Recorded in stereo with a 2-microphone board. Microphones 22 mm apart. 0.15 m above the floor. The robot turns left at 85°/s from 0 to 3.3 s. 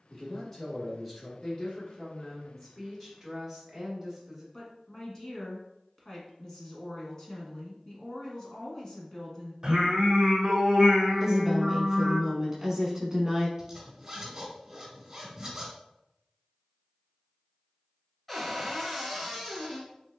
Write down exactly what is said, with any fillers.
You cannot tell what others try. They differed from them in speech, dress, and disposi "But, my dear," piped Missus Oriole timidly, "the Orioles always have built in" Isabel made for the moment as if to deny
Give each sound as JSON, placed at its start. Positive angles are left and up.
{"t": 0.1, "sound": "a man speaking", "side_deg": 20, "distance_m": 1.2}
{"t": 1.4, "sound": "a woman speaking", "side_deg": 10, "distance_m": 1.3}
{"t": 4.5, "sound": "a woman speaking", "side_deg": 25, "distance_m": 1.1}
{"t": 9.6, "sound": "singing", "side_deg": -30, "distance_m": 1.0}
{"t": 11.2, "sound": "a woman speaking", "side_deg": -20, "distance_m": 1.1}
{"t": 13.6, "sound": "a zipper", "side_deg": -20, "distance_m": 1.4}
{"t": 18.3, "sound": "a cupboard door", "side_deg": 10, "distance_m": 0.9}